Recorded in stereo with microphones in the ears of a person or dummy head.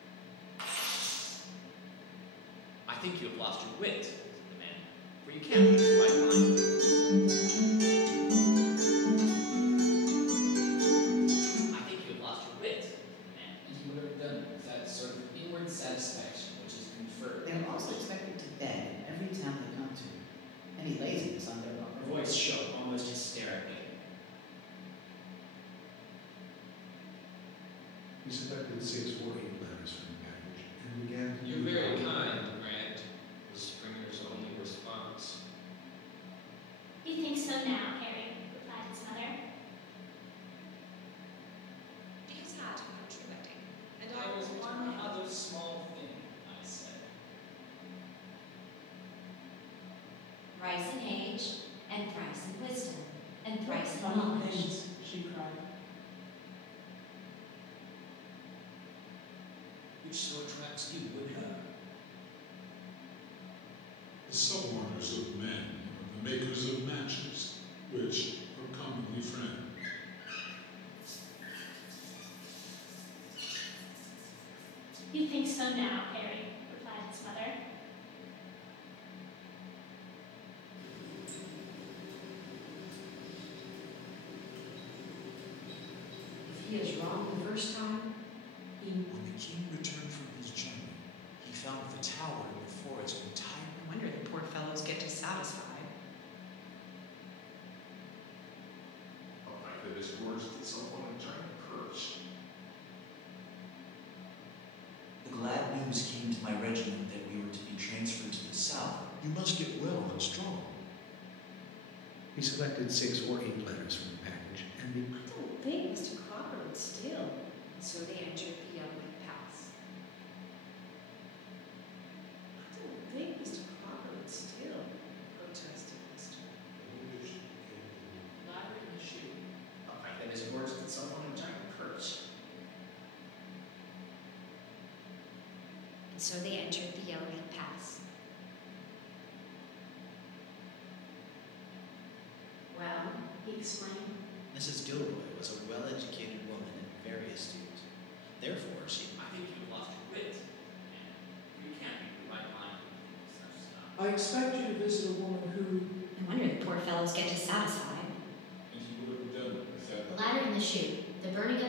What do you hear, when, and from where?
0.6 s a dropped coin: 50° right (ahead or behind), 0.7 m
2.9 s a man speaking: 15° left (ahead or behind), 0.5 m
5.5 s a guitar: 65° right (ahead or behind), 0.8 m
11.7 s a man speaking: 10° right (ahead or behind), 1.9 m
13.6 s a man speaking: 15° right (ahead or behind), 0.7 m
17.4 s a man speaking: 20° right (ahead or behind), 0.7 m
21.9 s a man speaking: 45° right (ahead or behind), 0.9 m
28.2 s a man speaking: 45° left (ahead or behind), 1.2 m
31.4 s a man speaking: 35° left (ahead or behind), 1.1 m
37.0 s a woman speaking: 10° right (ahead or behind), 1.6 m
42.3 s a woman speaking: 40° right (ahead or behind), 0.5 m
44.2 s a man speaking: 30° left (ahead or behind), 1.3 m
50.6 s a woman speaking: 30° left (ahead or behind), 1.9 m
53.6 s a woman speaking: 20° right (ahead or behind), 1.1 m
60.0 s a man speaking: 45° right (ahead or behind), 0.7 m
64.3 s a man speaking: 10° left (ahead or behind), 0.8 m
69.8 s a squeak: 30° left (ahead or behind), 0.6 m
75.1 s a woman speaking: centre (ahead or behind), 1.9 m
80.8 s a running tap: 70° left (ahead or behind), 1.3 m
86.5 s a woman speaking: 60° left (ahead or behind), 1.9 m
89.1 s a man speaking: 20° left (ahead or behind), 0.5 m
93.8 s a woman speaking: 70° left (ahead or behind), 0.6 m
99.5 s a man speaking: 45° left (ahead or behind), 2.0 m
105.2 s a man speaking: 5° right (ahead or behind), 0.9 m
109.2 s a man speaking: 40° left (ahead or behind), 0.6 m
112.4 s a man speaking: 65° left (ahead or behind), 0.6 m
115.1 s a woman speaking: 10° left (ahead or behind), 0.5 m
117.7 s a woman speaking: 55° left (ahead or behind), 0.9 m
122.6 s a woman speaking: 50° right (ahead or behind), 0.6 m
126.8 s a man speaking: 40° right (ahead or behind), 0.8 m
128.3 s a woman speaking: 55° left (ahead or behind), 1.0 m
129.9 s a man speaking: 55° right (ahead or behind), 0.8 m
136.1 s a woman speaking: 35° left (ahead or behind), 0.5 m
142.7 s a woman speaking: 50° left (ahead or behind), 1.4 m
144.5 s a man speaking: 45° left (ahead or behind), 0.5 m
149.2 s a man speaking: 60° right (ahead or behind), 0.9 m
154.0 s a woman speaking: 40° left (ahead or behind), 0.7 m
156.2 s a woman speaking: 30° right (ahead or behind), 0.5 m
158.7 s a man speaking: 70° left (ahead or behind), 1.7 m
160.1 s a woman speaking: 85° right, 1.3 m